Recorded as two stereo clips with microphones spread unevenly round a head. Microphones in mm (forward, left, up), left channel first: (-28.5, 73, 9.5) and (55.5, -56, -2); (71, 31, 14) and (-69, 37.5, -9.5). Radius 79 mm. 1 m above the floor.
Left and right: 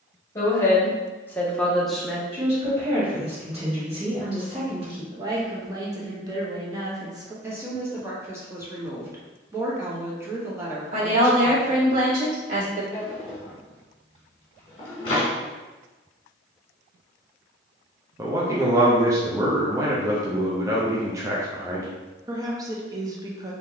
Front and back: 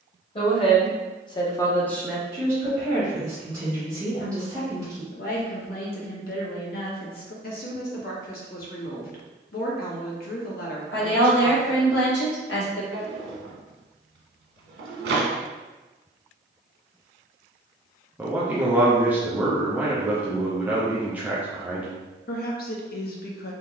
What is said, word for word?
"Go ahead," said Father De Smet. She was prepared for this contingency, and a second key. The wife complained of him bitterly enough, and spoke as soon as the breakfast was removed. Lord Elmwood drew the letter from his pocket. "Are they all there, friend Blanchett?" asked the But walking along this the murderer might have left the wood without leaving tracks behind him. "Perhaps it is because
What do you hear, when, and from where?
0.3 s a woman speaking: 50° left, 1.4 m; by 2.2 s 125° right, 0.7 m
2.3 s a woman speaking: 110° right, 1.9 m
5.1 s a woman speaking: 5° left, 1.1 m
7.4 s a woman speaking: 15° left, 1.2 m
10.9 s a woman speaking: 15° right, 1.8 m
12.9 s a drawer: straight behind, 1.2 m
18.2 s a man speaking: 115° right, 0.6 m
22.3 s a woman speaking: 5° left, 0.7 m